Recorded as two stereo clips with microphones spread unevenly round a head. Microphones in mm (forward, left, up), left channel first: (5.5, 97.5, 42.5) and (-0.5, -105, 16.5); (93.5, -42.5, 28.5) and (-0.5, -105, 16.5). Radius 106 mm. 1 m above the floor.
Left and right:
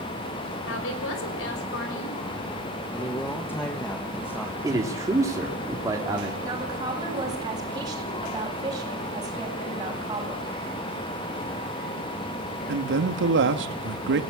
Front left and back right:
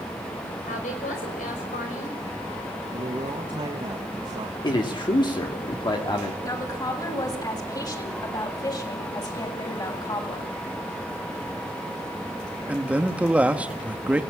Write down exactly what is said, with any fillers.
In a long time now, it's not. It is true, sir, but I mean. Now the cobbler was as patient about fishing as he had been about cobbling. And then at the last, a great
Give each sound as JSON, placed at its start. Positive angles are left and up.
{"t": 0.7, "sound": "a woman speaking", "azimuth_deg": 65, "distance_m": 5.5}
{"t": 2.9, "sound": "a man speaking", "azimuth_deg": 170, "distance_m": 1.4}
{"t": 4.6, "sound": "a man speaking", "azimuth_deg": -15, "distance_m": 2.5}
{"t": 6.4, "sound": "a woman speaking", "azimuth_deg": -20, "distance_m": 7.5}
{"t": 12.7, "sound": "a man speaking", "azimuth_deg": -70, "distance_m": 1.7}